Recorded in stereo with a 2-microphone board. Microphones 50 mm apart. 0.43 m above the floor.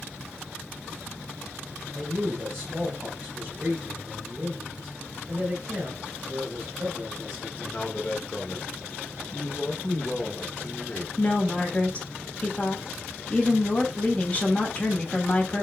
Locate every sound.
1.9 s a man speaking: 40° right (ahead or behind), 2 m
7.6 s a man speaking: 30° left (ahead or behind), 0.8 m
11.2 s a woman speaking: 25° left (ahead or behind), 1.1 m